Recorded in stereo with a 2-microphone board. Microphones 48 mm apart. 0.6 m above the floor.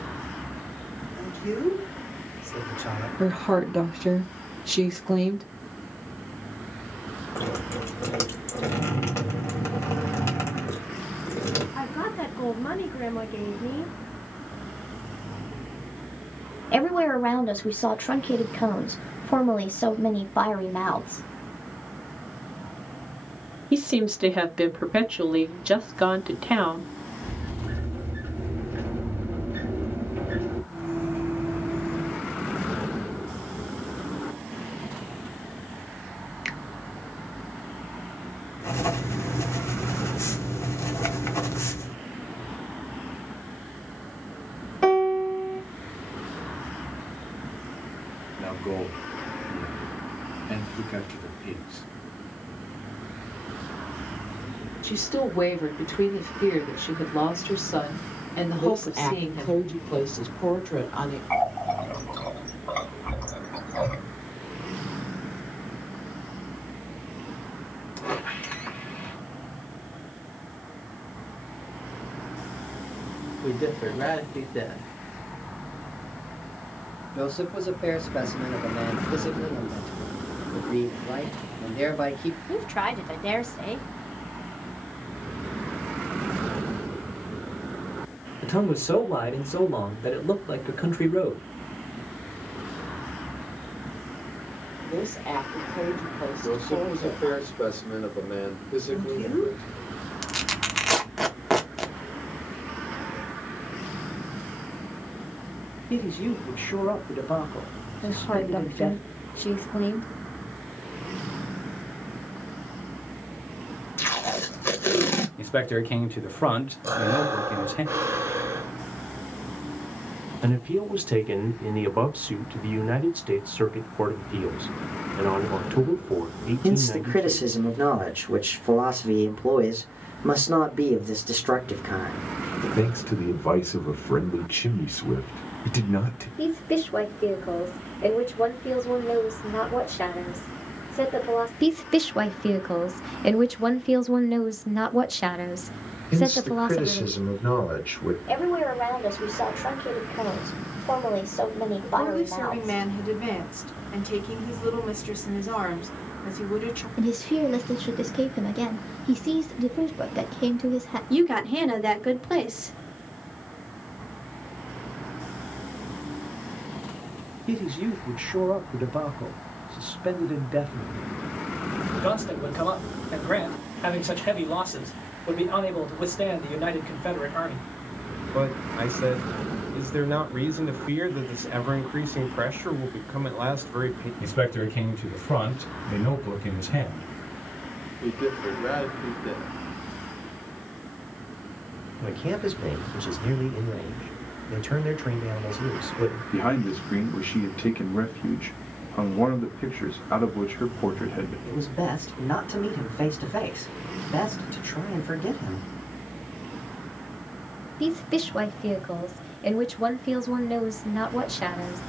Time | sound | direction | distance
1.2 | a man speaking | 60° left (ahead or behind) | 2.5 m
3.2 | a woman speaking | 5° right (ahead or behind) | 1.3 m
7.3 | dripping | 75° left (ahead or behind) | 1.7 m
11.8 | a woman speaking | 45° left (ahead or behind) | 1.2 m
16.7 | a woman speaking | 35° left (ahead or behind) | 1.1 m
23.7 | a woman speaking | 20° right (ahead or behind) | 0.7 m
27.2 | a sliding door | 45° right (ahead or behind) | 1.0 m
30.7 | a microwave | 50° right (ahead or behind) | 1.3 m
36.5 | a finger snap | centre (ahead or behind) | 0.6 m
38.6 | writing | 70° left (ahead or behind) | 0.7 m
44.8 | a piano | 15° left (ahead or behind) | 1.1 m
48.4 | a man speaking | 15° left (ahead or behind) | 1.4 m
54.8 | a woman speaking | 60° left (ahead or behind) | 2 m
58.5 | a woman speaking | 20° left (ahead or behind) | 1.3 m
61.3 | a running tap | 30° left (ahead or behind) | 2 m
68.0 | a squeak | 35° left (ahead or behind) | 1.6 m
73.4 | a man speaking | 25° left (ahead or behind) | 1.1 m
77.2 | a man speaking | 20° left (ahead or behind) | 1.2 m
82.5 | a woman speaking | 20° left (ahead or behind) | 1.2 m
88.4 | a man speaking | 60° left (ahead or behind) | 1.9 m
94.8 | a woman speaking | 35° left (ahead or behind) | 1.9 m
96.4 | a man speaking | 30° left (ahead or behind) | 1.9 m
98.9 | a man speaking | 55° left (ahead or behind) | 2.0 m
100.2 | tearing paper | 5° left (ahead or behind) | 0.8 m
105.9 | a man speaking | 35° left (ahead or behind) | 1.2 m
108.0 | a woman speaking | 40° left (ahead or behind) | 0.7 m
114.0 | tape being pulled | 50° left (ahead or behind) | 0.7 m
115.4 | a man speaking | 40° left (ahead or behind) | 0.9 m
116.8 | breathing | 75° right (ahead or behind) | 0.7 m
120.4 | a man speaking | 35° right (ahead or behind) | 0.9 m
126.6 | a man speaking | 40° right (ahead or behind) | 1.0 m
132.8 | a man speaking | 55° left (ahead or behind) | 1.4 m
136.4 | a woman speaking | 45° left (ahead or behind) | 2 m
141.6 | a woman speaking | centre (ahead or behind) | 0.6 m
146.1 | a man speaking | 30° left (ahead or behind) | 1.5 m
148.3 | a woman speaking | 50° left (ahead or behind) | 2 m
151.8 | a woman speaking | 30° left (ahead or behind) | 1.8 m
157.0 | a woman speaking | centre (ahead or behind) | 0.8 m
161.1 | a woman speaking | 15° right (ahead or behind) | 1.1 m
167.5 | a man speaking | 25° right (ahead or behind) | 0.7 m
172.0 | a man speaking | 35° left (ahead or behind) | 2 m
178.3 | a man speaking | 50° right (ahead or behind) | 0.9 m
184.2 | a man speaking | 70° left (ahead or behind) | 2.5 m
188.0 | a man speaking | 25° left (ahead or behind) | 1.0 m
192.0 | a man speaking | 25° right (ahead or behind) | 1.0 m
196.3 | a man speaking | 35° left (ahead or behind) | 1.0 m
201.4 | a man speaking | 40° left (ahead or behind) | 2.5 m
207.8 | a woman speaking | 5° left (ahead or behind) | 1.1 m